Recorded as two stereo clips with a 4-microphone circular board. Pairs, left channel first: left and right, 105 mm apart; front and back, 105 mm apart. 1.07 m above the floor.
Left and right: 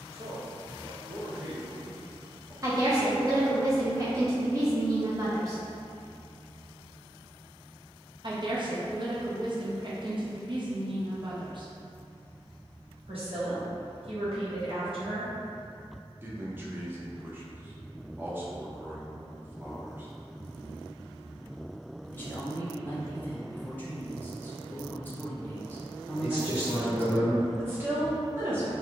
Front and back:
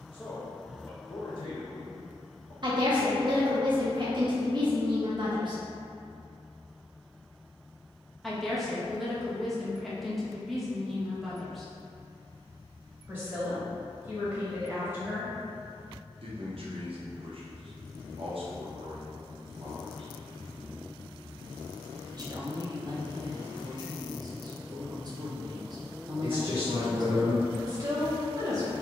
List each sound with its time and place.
0.1 s a man speaking: 95° right, 0.6 m; by 2.5 s 15° right, 1.4 m
2.6 s a woman speaking: 145° right, 0.5 m
8.2 s a woman speaking: 90° right, 0.6 m
13.1 s a woman speaking: 110° right, 1.4 m
16.2 s a man speaking: 160° right, 0.7 m
22.1 s a man speaking: 155° left, 0.6 m
26.2 s a man speaking: 165° right, 1.2 m
27.6 s a woman speaking: 145° right, 0.7 m